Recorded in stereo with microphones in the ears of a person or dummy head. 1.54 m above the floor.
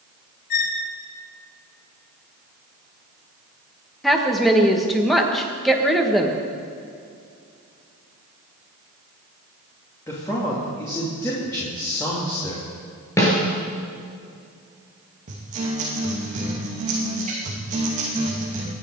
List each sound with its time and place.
0.5 s a squeak: 35° left (ahead or behind), 0.7 m
4.0 s a woman speaking: centre (ahead or behind), 1.7 m
10.1 s a man speaking: 20° left (ahead or behind), 2.5 m
13.2 s a snare drum: 20° left (ahead or behind), 3.5 m
15.3 s a guitar: 35° right (ahead or behind), 2.5 m